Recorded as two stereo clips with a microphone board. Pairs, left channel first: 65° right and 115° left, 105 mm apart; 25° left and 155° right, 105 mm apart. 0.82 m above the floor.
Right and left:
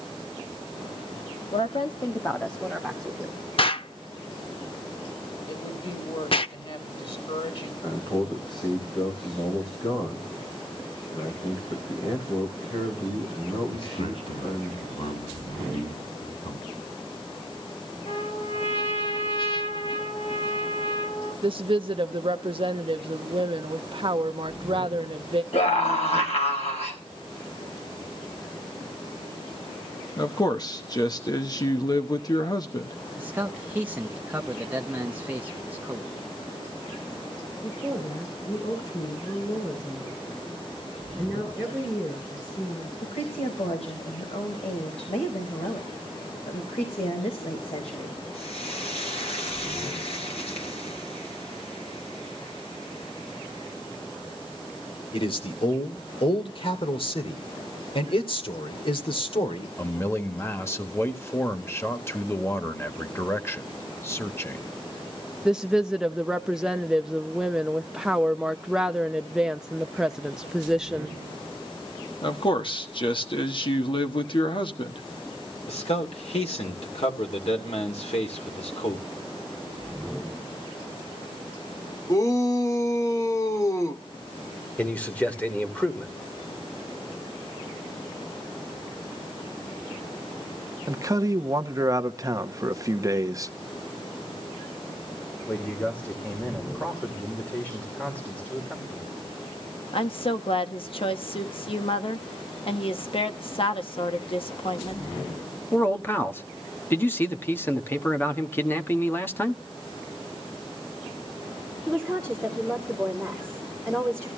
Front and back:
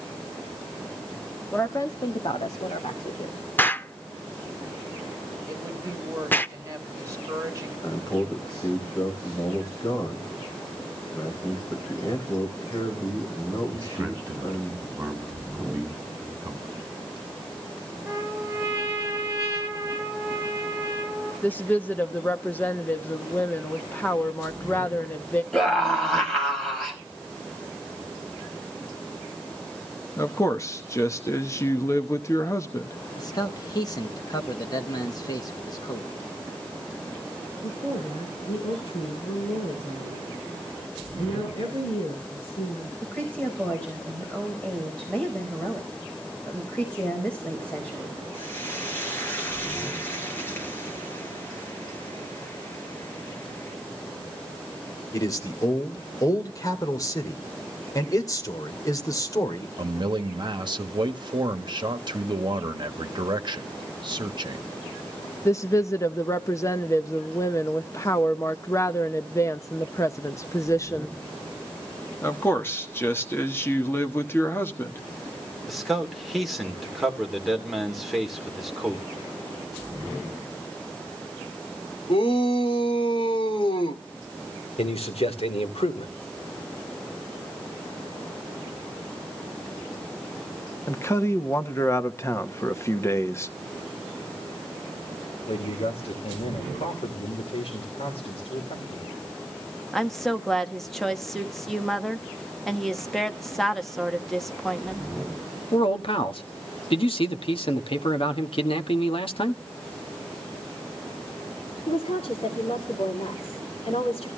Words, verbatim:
What our friends think about us when our backs are turned. It would be worse to have discouraging. I'm told that the sage grouse is almost gone. And I think that the antelope, caribou, and mountain sheep and farms may come. This visit of the representatives of women with power marked rather an advance. Of course, just as you live with your husband. The scout hastened to cover the dead man's face with his coat. Before that, the old team grew loyalty. And now every year, see, Lucrezia Borgia, in her own age, may have been heroic, but Lucrezia in this late century. It is the old, old capital city, and its story is the story of a milling mass of white forms shot through the water in every direction, searching. This visit of the representatives of women with power marked rather an advance in the president's position. Of course, just as you live with your husband. The scout hastened to cover the dead man's face with his coat. Ooh! Can you suggest any improvement? And Cuddy wanted her out of town for a few days. Lady Augusta came in and proffered the invitation to Constance to accompany. I'm so glad his choice suits you, Mother, and he has spared the saddest sort of disappointment. We're old pals. Did you see the piece in the paper about him kidnapping me last time? He was conscious that he loved the boy Max, and always took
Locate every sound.
1.5 s a woman speaking: 55° right, 1.2 m; by 3.4 s 35° left, 2.5 m
3.6 s an explosion: 50° right, 0.6 m
5.5 s a woman speaking: 100° right, 3.5 m
7.8 s a man speaking: 30° right, 4.5 m
13.7 s a man speaking: 90° right, 7 m
18.1 s a trumpet: 80° right, 7.5 m
21.4 s a woman speaking: 90° left, 0.8 m
25.5 s a scream: 60° right, 5.5 m
30.2 s a man speaking: 30° right, 0.9 m
33.2 s a man speaking: 45° left, 1.3 m
37.6 s a woman speaking: 25° right, 8.5 m
43.0 s a woman speaking: 55° right, 4 m
48.3 s frying: 50° right, 5.5 m
55.1 s a man speaking: 35° right, 2.5 m
59.8 s a man speaking: 130° right, 1.5 m
65.5 s a woman speaking: 35° left, 0.6 m
72.2 s a man speaking: 45° right, 1.5 m
75.7 s a man speaking: 70° right, 2.5 m
82.1 s a shout: 10° right, 2.0 m
84.8 s a man speaking: 10° left, 2 m
90.9 s a man speaking: 70° left, 0.9 m
95.5 s a man speaking: 5° left, 3 m
99.9 s a woman speaking: 65° right, 1.1 m
105.7 s a man speaking: straight ahead, 1.2 m
111.9 s a woman speaking: 15° left, 3 m